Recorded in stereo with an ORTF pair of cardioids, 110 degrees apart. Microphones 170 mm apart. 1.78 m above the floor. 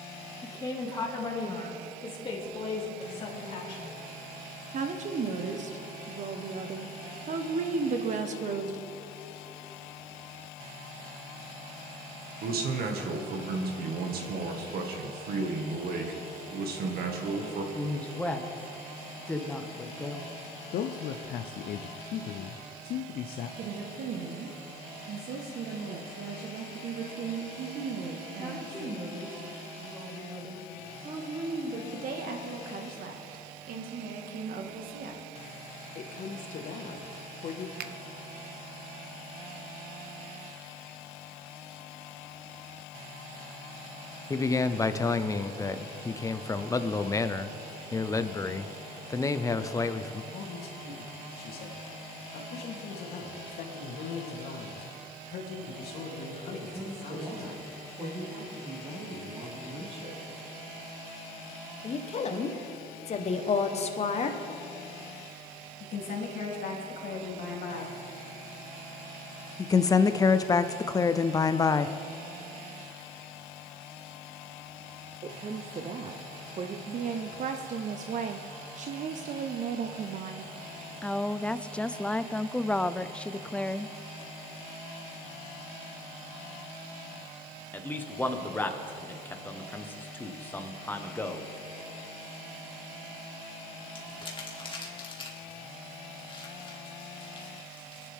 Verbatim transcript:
He came and caught her by the arm, his face blazing with sudden passion. "Haven't you noticed," drawled the other, "how green the grass grows?" It was so natural for Grim to be once more splashing freely in the lake. It was so natural for whose wet did not let go. Those who have passed the age of puberty seem to be sat in their opinion, and so see them lips matching up to be between continually. Haven't you noticed? Well, the day after the Cutters left, Aunt Mary came over to see us. It comes to that, for you. He began by telling me that he came from Ludlow Manor, near Ledbury. The name had a slightly from she said, "I'm pushing things about, affecting millions of lives, hurting and disorderly, unintense to that, or you have to be writing on nature." "Will you kill him?" said the old squire. "You can send the carriage back to the Clarendon by and by." "You can send the carriage back to the Clarendon by and by." It comes to that, for you being pressed in this way, she hastily made up her mind. "Oh, that's just like Uncle Robert," she declared. At least one of the rabbits had been kept on the premises too some time ago.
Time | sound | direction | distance
0.4 | a woman speaking | 20° left | 1.6 m
4.7 | a woman speaking | 45° right | 1.4 m
12.4 | a man speaking | 65° right | 2.0 m
17.8 | a woman speaking | 10° left | 1.7 m
20.7 | a man speaking | 65° left | 0.8 m
23.6 | a woman speaking | 65° right | 1.5 m
28.4 | a woman speaking | 35° right | 3 m
31.9 | a woman speaking | 60° right | 2.0 m
36.0 | a woman speaking | 50° left | 1.7 m
37.8 | a finger snap | 65° right | 0.8 m
44.3 | a man speaking | 20° left | 0.8 m
50.3 | a man speaking | 65° left | 3 m
56.5 | a woman speaking | 35° right | 4.5 m
61.8 | a woman speaking | 40° left | 1.4 m
65.8 | a woman speaking | 60° left | 3.5 m
69.6 | a woman speaking | 20° left | 0.5 m
75.2 | a woman speaking | 35° right | 0.9 m
76.9 | a woman speaking | 50° right | 0.7 m
81.0 | a woman speaking | 5° left | 0.5 m
87.7 | a man speaking | 10° left | 1.5 m
94.0 | crumpling | 30° left | 2.5 m